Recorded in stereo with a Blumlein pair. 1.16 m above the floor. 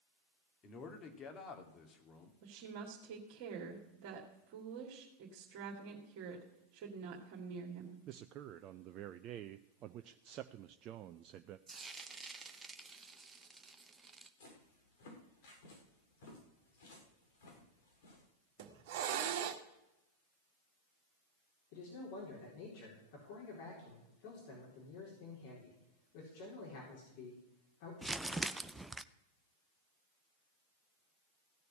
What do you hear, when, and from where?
0.6 s a man speaking: 25° left, 2.5 m
2.4 s a woman speaking: 45° right, 2.5 m
8.1 s a man speaking: 35° right, 0.5 m
11.7 s frying: 15° right, 1.1 m
14.4 s footsteps: 55° left, 7 m
18.6 s a hiss: 50° right, 1.8 m
21.7 s a man speaking: 50° left, 4 m
28.0 s crumpling: 10° right, 0.5 m